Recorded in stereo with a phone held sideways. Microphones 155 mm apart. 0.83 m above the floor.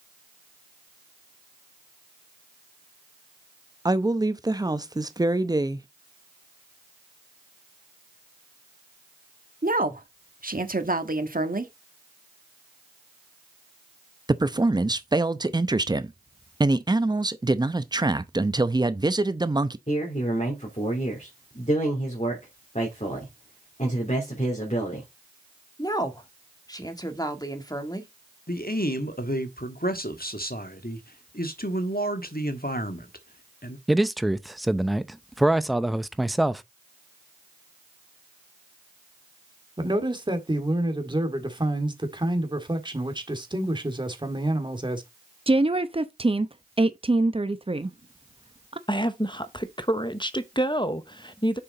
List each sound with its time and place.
3.9 s a woman speaking: 25° right (ahead or behind), 0.8 m
9.6 s a woman speaking: 65° right (ahead or behind), 1.3 m
14.3 s a man speaking: 25° right (ahead or behind), 0.6 m
19.9 s a man speaking: 45° left (ahead or behind), 3 m
25.8 s a woman speaking: 25° left (ahead or behind), 1.7 m
28.5 s a man speaking: 75° left (ahead or behind), 1.3 m
33.9 s a man speaking: centre (ahead or behind), 0.6 m
39.8 s a man speaking: 30° right (ahead or behind), 1.8 m
45.5 s a woman speaking: 35° right (ahead or behind), 0.7 m
48.9 s a woman speaking: 30° left (ahead or behind), 0.8 m